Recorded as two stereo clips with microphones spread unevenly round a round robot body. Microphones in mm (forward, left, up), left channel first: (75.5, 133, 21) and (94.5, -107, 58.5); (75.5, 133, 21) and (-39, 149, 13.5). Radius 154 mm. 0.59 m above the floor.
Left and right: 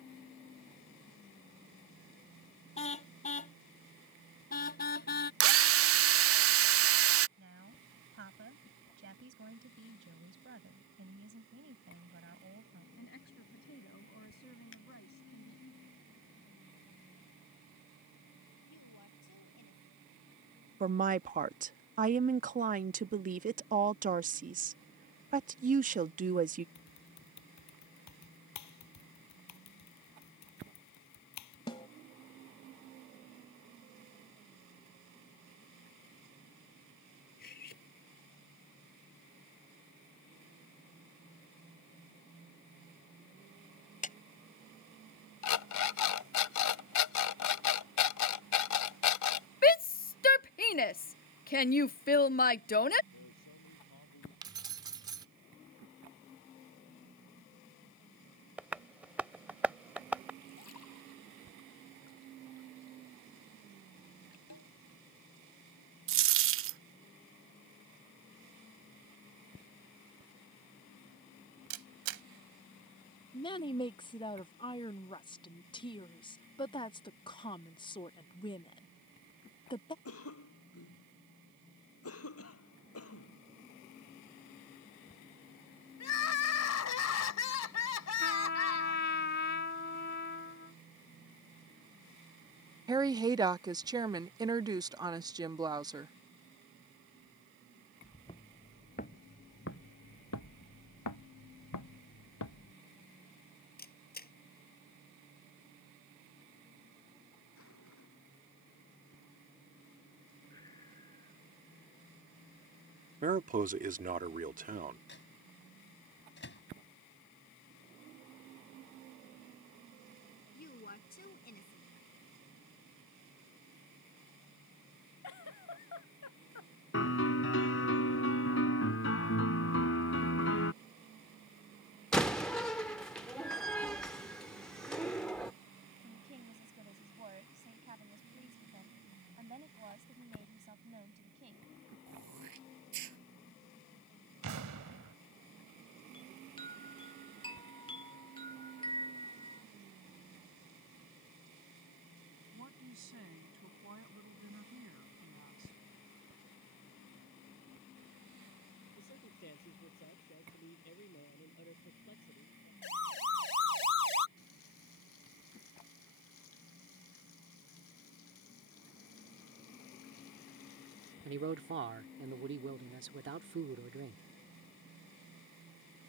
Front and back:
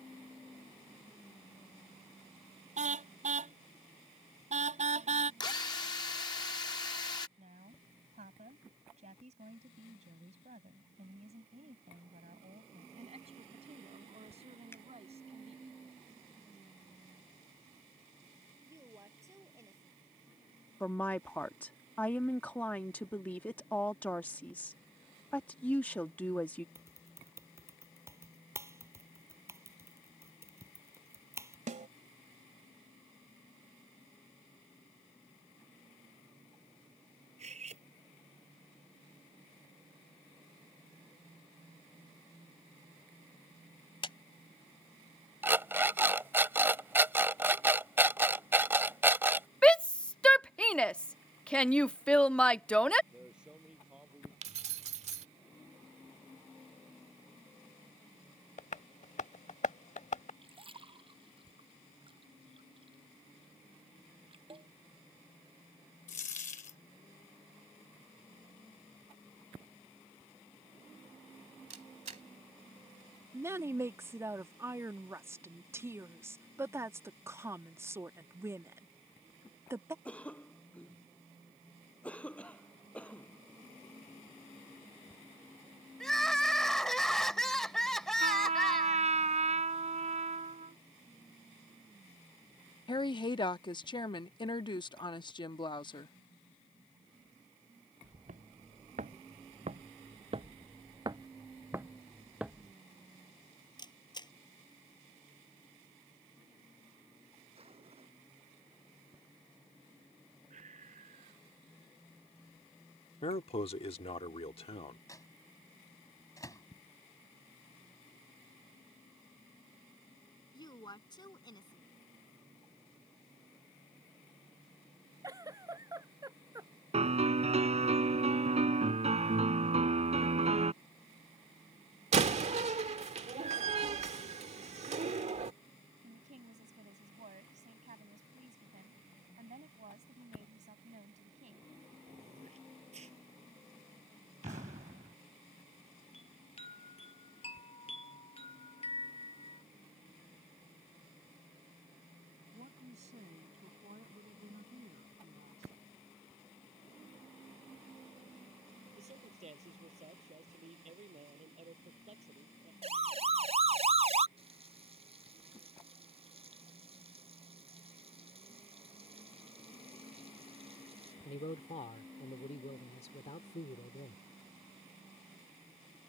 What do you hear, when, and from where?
2.8 s a car horn: 165° left; by 5.3 s 155° left
5.4 s a drill: 65° right
7.4 s a woman speaking: 140° right
13.0 s a woman speaking: 150° left
14.7 s a finger snap: 60° left
18.6 s a woman speaking: 110° left
20.8 s a woman speaking: 75° right
26.8 s typing on a keyboard: 105° left
31.7 s a snare drum: 170° left
37.4 s cutlery clinking: 155° left
44.0 s a clap: 35° left
45.4 s an alarm clock: 100° left
49.6 s a shout: 75° left
53.1 s a man speaking: 90° left
54.4 s keys jangling: 165° right
58.6 s tapping: straight ahead
60.4 s a splash: 130° left
66.1 s a dropped coin: 50° right
71.7 s a camera shutter: 130° right
73.3 s a woman speaking: 130° left
80.0 s a cough: 70° left
86.0 s crying: 80° left
88.2 s a trumpet: 155° left
92.9 s a woman speaking: 10° right
98.0 s footsteps: 175° left; by 102.7 s 85° left
103.8 s a camera shutter: 45° left
107.5 s a zipper: 140° left
110.5 s breathing: 175° left
113.2 s a man speaking: 30° right
115.1 s a microwave: 55° left
120.5 s a woman speaking: 45° left
125.2 s a giggle: 115° left
126.9 s a piano: 150° left
132.1 s a door slam: straight behind
136.0 s a woman speaking: 155° right
142.1 s throat clearing: 120° right
144.4 s an explosion: 125° right
146.1 s a chime: 25° left
152.5 s a woman speaking: 135° right
158.9 s a man speaking: 155° left
162.8 s a siren: 145° left
164.4 s a running tap: 140° left
171.2 s a man speaking: 45° right